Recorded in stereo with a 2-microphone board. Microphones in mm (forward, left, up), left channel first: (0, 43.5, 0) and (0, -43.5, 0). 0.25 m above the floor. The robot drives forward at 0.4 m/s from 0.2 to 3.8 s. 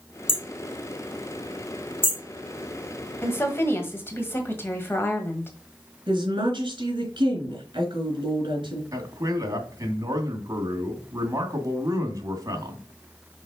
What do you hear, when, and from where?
0.3 s hammering: 85° left, 2 m; by 2.2 s 65° left (ahead or behind), 2 m
3.2 s a woman speaking: 25° left (ahead or behind), 1.6 m
6.1 s a woman speaking: 60° right (ahead or behind), 3 m
8.9 s a man speaking: 40° right (ahead or behind), 2 m